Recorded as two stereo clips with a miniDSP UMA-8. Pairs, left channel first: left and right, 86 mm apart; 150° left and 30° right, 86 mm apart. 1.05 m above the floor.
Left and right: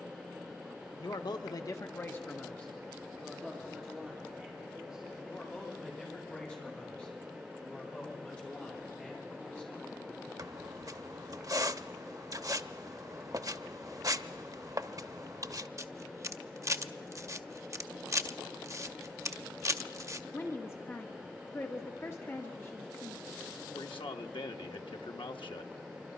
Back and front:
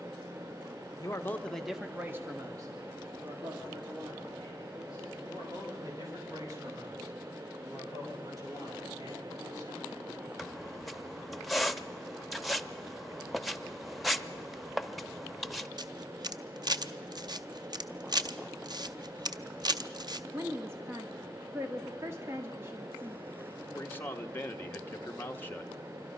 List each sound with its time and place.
1.0 s a man speaking: 105° left, 1.3 m; by 5.1 s 5° right, 5 m
5.2 s a man speaking: 15° left, 6 m
10.4 s a squeak: 120° right, 0.6 m
15.8 s a camera shutter: 45° right, 0.6 m
20.3 s a woman speaking: 30° left, 1.6 m
23.7 s a man speaking: 85° left, 1.3 m